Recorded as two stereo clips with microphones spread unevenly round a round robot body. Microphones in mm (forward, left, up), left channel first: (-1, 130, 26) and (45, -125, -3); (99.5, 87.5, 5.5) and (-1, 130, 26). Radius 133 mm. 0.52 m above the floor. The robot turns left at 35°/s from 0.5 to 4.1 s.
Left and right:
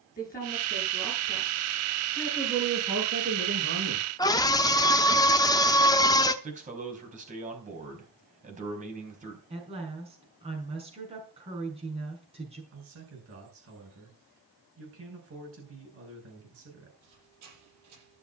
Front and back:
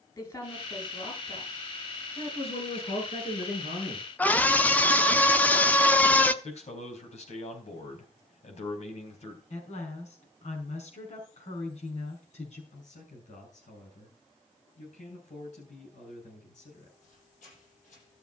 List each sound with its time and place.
0.2 s a woman speaking: 40° left, 9 m; by 1.5 s 5° left, 9 m
2.2 s a man speaking: 20° left, 7.5 m; by 4.0 s 45° right, 7.5 m
4.2 s a scream: 25° left, 0.7 m
6.4 s a man speaking: 20° right, 4 m
9.5 s a woman speaking: 10° right, 5 m
12.7 s a man speaking: 40° right, 7.5 m
17.0 s a squeak: 55° right, 7.5 m